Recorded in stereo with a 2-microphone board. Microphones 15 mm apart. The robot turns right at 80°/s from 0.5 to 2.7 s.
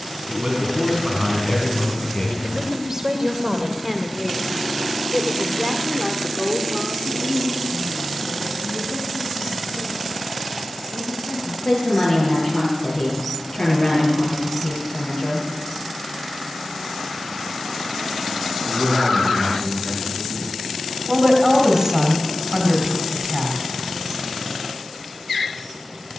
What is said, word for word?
It was the force behind every modification. It doesn't persuade your father to end the game. It was exactly like the gold mask. Place the money in that trunk, said he. Turn around and point to the seat for the door. Well, their eldest son under a piece of cash.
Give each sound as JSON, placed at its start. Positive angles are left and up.
{"t": 0.3, "sound": "a man speaking", "azimuth_deg": -65, "distance_m": 3.5}
{"t": 2.4, "sound": "a woman speaking", "side_deg": -5, "distance_m": 2.0}
{"t": 3.8, "sound": "a woman speaking", "side_deg": -5, "distance_m": 1.1}
{"t": 7.0, "sound": "a woman speaking", "side_deg": 75, "distance_m": 3.5}
{"t": 11.7, "sound": "a woman speaking", "side_deg": 60, "distance_m": 7.5}
{"t": 18.6, "sound": "a man speaking", "side_deg": 45, "distance_m": 8.0}
{"t": 21.1, "sound": "a woman speaking", "side_deg": -15, "distance_m": 3.0}